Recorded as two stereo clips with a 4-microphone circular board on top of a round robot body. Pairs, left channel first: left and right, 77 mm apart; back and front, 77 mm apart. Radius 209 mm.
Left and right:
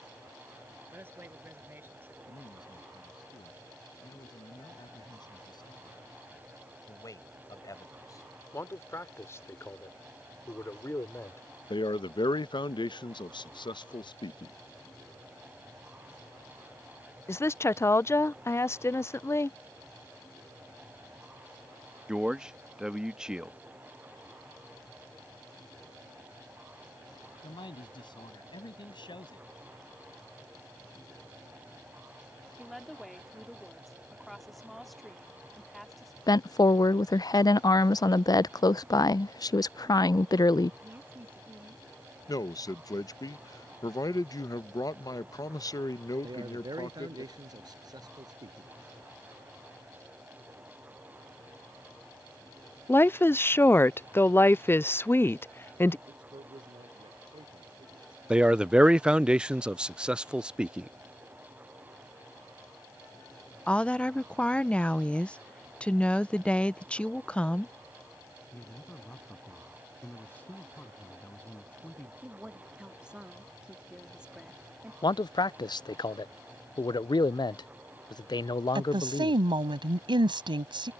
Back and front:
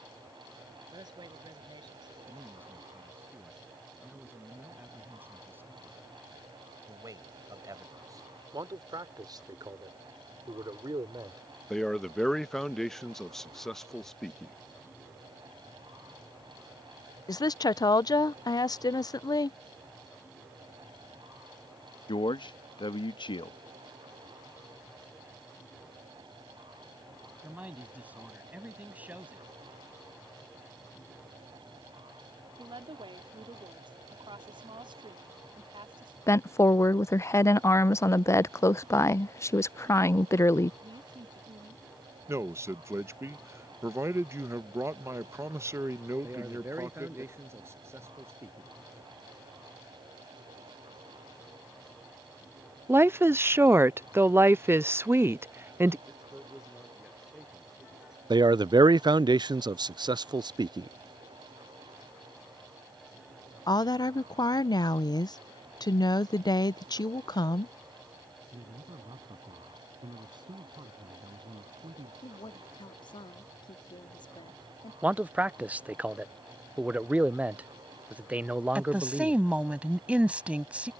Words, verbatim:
Let us wait with resignation, sir. For me, as my father steward, there was no apprehension of discovery. The weight of evidence. Want of practice, they called it. We were the real men. They are the very foundations of successful speaking. Is this Chaitalja? I asked innocently. George W. Cheel. The mind is disordered. Everything shows it. He led the way through the woods, across a small stream, and past his... Bent forward with her head and arms on the bed close by. She was crying bitterly. No, said Fledgeby, provided you have brought my promissory note they in your pocket. They are the very foundations of successful speaking. Life is short, though life is sweet, and they are the very foundations of successful speaking. All that I require now is to know the day that you will come. Want of practice, they called it, but what it really meant was that they no longer believed. At the same moment, an instinct...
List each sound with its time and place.
0.9 s a man speaking: 30° right
2.3 s a man speaking: 65° left
6.9 s a man speaking: 45° left
8.5 s a man speaking: 35° left
11.7 s a man speaking: 95° left
17.3 s a woman speaking: 145° left
22.1 s a man speaking: 170° right
27.4 s a man speaking: 70° left
32.6 s a woman speaking: straight ahead
36.3 s a woman speaking: 125° left
40.8 s a woman speaking: 25° right
42.3 s a man speaking: 55° left
46.2 s a man speaking: 55° right
52.9 s a woman speaking: 45° left
56.1 s a man speaking: 80° right
58.3 s a man speaking: 15° right
63.7 s a woman speaking: 165° left
68.5 s a man speaking: 20° left
72.2 s a woman speaking: 170° right
75.0 s a man speaking: 70° left
78.8 s a woman speaking: 75° right